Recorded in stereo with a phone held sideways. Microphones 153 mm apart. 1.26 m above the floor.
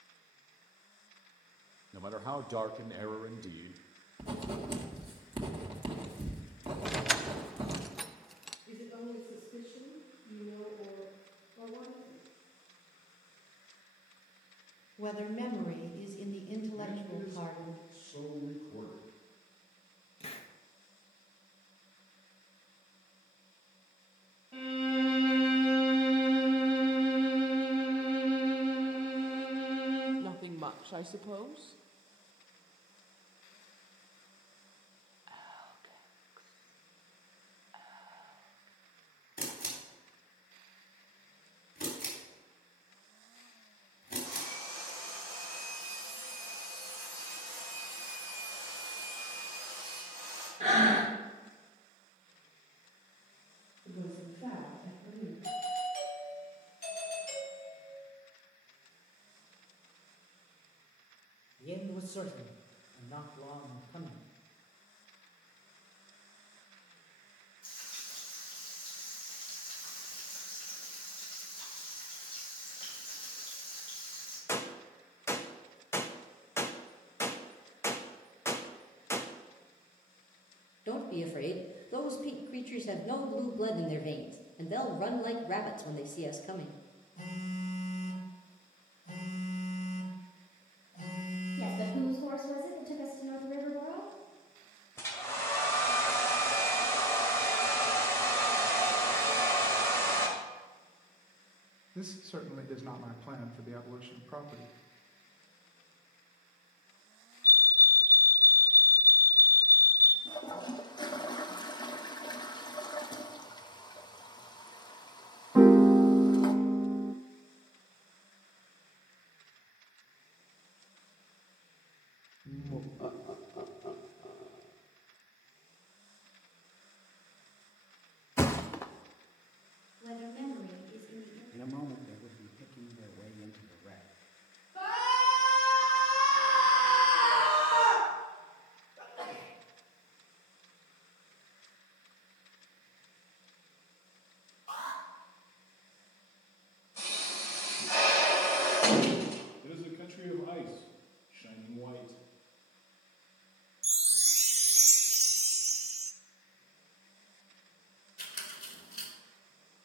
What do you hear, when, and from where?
1.9 s a man speaking: 25° right (ahead or behind), 0.6 m
4.2 s writing: 35° right (ahead or behind), 1.6 m
6.8 s keys jangling: centre (ahead or behind), 0.5 m
8.7 s a woman speaking: 65° left (ahead or behind), 2.5 m
15.0 s a woman speaking: 55° left (ahead or behind), 1.5 m
16.7 s a man speaking: 65° left (ahead or behind), 4.5 m
20.2 s a hiss: 40° left (ahead or behind), 0.9 m
24.5 s a violin: 35° right (ahead or behind), 2.5 m
30.2 s a woman speaking: 35° right (ahead or behind), 0.6 m
35.3 s whispering: 30° right (ahead or behind), 0.5 m
39.4 s a camera shutter: 85° left, 3.5 m
44.2 s sawing: 30° left (ahead or behind), 5.5 m
50.6 s breathing: 50° right (ahead or behind), 1.5 m
53.9 s a woman speaking: 45° left (ahead or behind), 5.5 m
55.4 s a doorbell: 80° left, 4.5 m
61.6 s a man speaking: 50° left (ahead or behind), 1.3 m
67.6 s frying: 40° left (ahead or behind), 5 m
74.5 s a gunshot: 15° left (ahead or behind), 0.8 m
80.9 s a woman speaking: 60° left (ahead or behind), 1.5 m
87.2 s a phone buzzing: 65° left (ahead or behind), 2 m
91.6 s a woman speaking: 80° left, 2.0 m
95.0 s a hair dryer: 20° left (ahead or behind), 2 m
102.0 s a man speaking: 5° right (ahead or behind), 1.5 m
107.4 s a fire alarm: 20° left (ahead or behind), 0.8 m
110.2 s a toilet flushing: 30° left (ahead or behind), 0.6 m
115.5 s a piano: 15° right (ahead or behind), 0.5 m
122.5 s laughter: 40° left (ahead or behind), 1.1 m
128.4 s a thud: 15° left (ahead or behind), 0.6 m
130.0 s a woman speaking: 90° left, 3.5 m
131.5 s a man speaking: 10° left (ahead or behind), 1.1 m
134.8 s a shout: 40° left (ahead or behind), 3.5 m
139.0 s a sneeze: 30° left (ahead or behind), 2.5 m
144.7 s an alarm: 55° left (ahead or behind), 2.5 m
147.0 s a pop: 20° left (ahead or behind), 4 m
149.6 s a man speaking: 70° left (ahead or behind), 2.5 m
153.8 s a chime: 45° right (ahead or behind), 0.6 m
158.2 s a squeak: 80° left, 2 m